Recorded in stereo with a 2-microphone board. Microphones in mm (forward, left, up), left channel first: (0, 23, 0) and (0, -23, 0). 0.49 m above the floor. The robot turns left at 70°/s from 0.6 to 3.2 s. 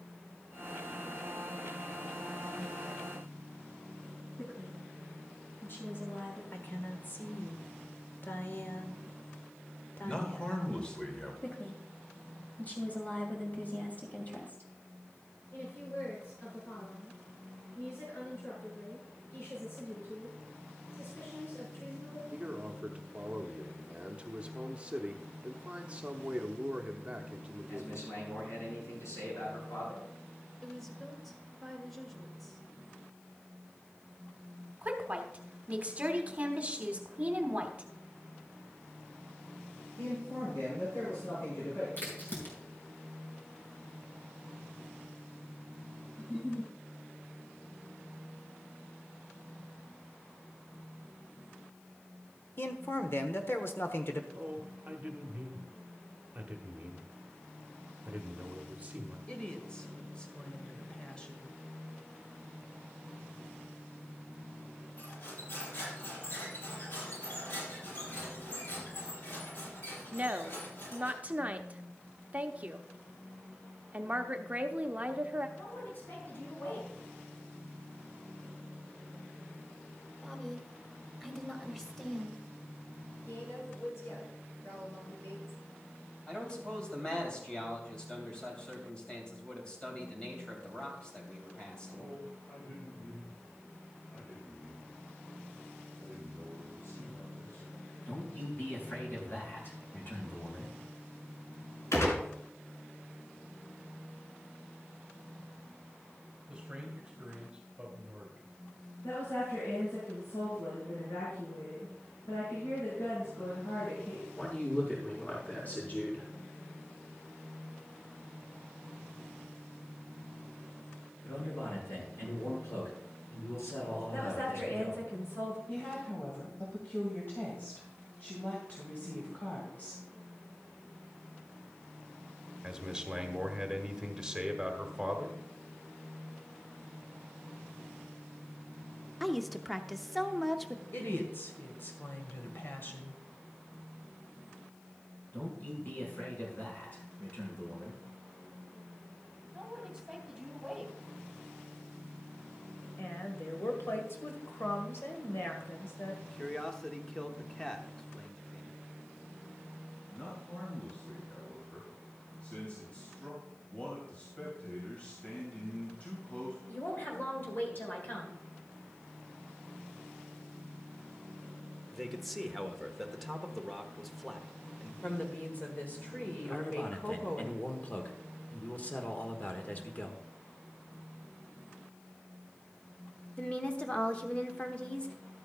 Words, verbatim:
Quickly. She is alive. I cannot see. Diane. Diane. Not harmlessly, however. Quickly. And she was alive with enthusiastic interest. In a few words of the following. Music uninterruptedly. Isha's assiduity. Suspicions of treasonable... Peter offered to follow the young man to his home city and find some way to lure him back into the business. Has Miss Langmore had anything to say about her father? It was built by the Jesuits. Quick White makes sturdy canvas shoes clean and white. He informed him that there was nothing to debate. He informed them that there was nothing to debate. Oh, I didn't mean. I didn't mean. I didn't know it would seem like. Idiots, explained her passion. No, not tonight. Thank you. And Margaret gravely lighted her. No one expected you to wait. Bobby, I did not understand. Being out of the woods yet, prowl along the gates. I don't suppose the maddest geologist under such circumstances would have studied the nature of the rocks that we were passing. Oh, I didn't mean. I didn't mean. I didn't know what it would seem like this. Don't you be afraid of that, returned the woman. The strange experience of Norwich. That was after Anzac and Saltland had been evacuated, but I could hear the guns going hard at Kate. Why do you look at me like that? Said Jude. Put on your bonnet then, and your warm cloak, and we'll settle all that. That was after Anzac and Saltland. He had, however, a peculiar taste. She liked to receive cards. Has Miss Langmore had anything to say about her father? I used to practice so much with idiots, he exclaimed in a passion. Don't you be afraid of that, returned the woman. No one expected you to wait. And there were plates with crumbs and napkins that... Curiosity killed the cat, explained Peter. Not harmlessly, however, since it struck one of the spectators standing too close. You won't have long to wait till I come. They could see, however, that the top of the rock was flat. From the beams of this tree are made cocoa and a warm cloak. We will settle all about it as we go. The meanest of all human infirmities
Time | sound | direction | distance
4.4 | a woman speaking | 50° left (ahead or behind) | 4 m
6.5 | a woman speaking | 50° left (ahead or behind) | 1.4 m
10.0 | a man speaking | 20° left (ahead or behind) | 1.9 m
11.4 | a woman speaking | 35° left (ahead or behind) | 2.5 m
15.5 | a woman speaking | 60° left (ahead or behind) | 5 m
22.3 | a man speaking | 25° right (ahead or behind) | 1.0 m
27.7 | a man speaking | 80° left | 6 m
30.6 | a woman speaking | centre (ahead or behind) | 2 m
34.8 | a woman speaking | 30° right (ahead or behind) | 1.3 m
40.0 | a man speaking | 75° left (ahead or behind) | 5.5 m
42.0 | a crack | 50° left (ahead or behind) | 4.5 m
46.2 | a giggle | 30° left (ahead or behind) | 2.5 m
52.6 | a man speaking | 55° left (ahead or behind) | 1.0 m
54.4 | a man speaking | 30° right (ahead or behind) | 1.2 m
59.3 | a woman speaking | 20° left (ahead or behind) | 1.8 m
65.0 | cutlery clinking | 55° left (ahead or behind) | 6.5 m
70.1 | a woman speaking | 35° right (ahead or behind) | 0.7 m
75.6 | a man speaking | 45° left (ahead or behind) | 4.5 m
80.2 | a woman speaking | 10° left (ahead or behind) | 2 m
83.2 | a woman speaking | 75° left (ahead or behind) | 5.5 m
86.3 | a man speaking | 20° left (ahead or behind) | 3 m
91.9 | a man speaking | 70° left (ahead or behind) | 7 m
98.1 | a man speaking | 55° left (ahead or behind) | 4 m
101.9 | a gunshot | 90° left | 2 m
106.5 | a man speaking | 20° right (ahead or behind) | 2.5 m
109.0 | a woman speaking | 70° left (ahead or behind) | 6 m
114.4 | a man speaking | 35° left (ahead or behind) | 4.5 m
121.2 | a man speaking | 75° left (ahead or behind) | 7 m
124.1 | a woman speaking | 75° left (ahead or behind) | 4.5 m
125.7 | a woman speaking | 45° left (ahead or behind) | 3 m
132.6 | a man speaking | 15° right (ahead or behind) | 1.4 m
139.2 | a woman speaking | centre (ahead or behind) | 0.6 m
140.9 | a woman speaking | 50° left (ahead or behind) | 1.8 m
145.3 | a man speaking | 40° left (ahead or behind) | 4.5 m
149.5 | a man speaking | 5° right (ahead or behind) | 2 m
153.0 | a woman speaking | 60° left (ahead or behind) | 1.7 m
156.3 | a man speaking | 15° left (ahead or behind) | 0.9 m
160.1 | a man speaking | 30° left (ahead or behind) | 3.5 m
166.7 | a woman speaking | 45° left (ahead or behind) | 2 m
171.9 | a man speaking | centre (ahead or behind) | 1.1 m
175.0 | a woman speaking | 35° left (ahead or behind) | 1.8 m
176.4 | a man speaking | 35° left (ahead or behind) | 1.3 m
183.4 | a woman speaking | 25° left (ahead or behind) | 1.1 m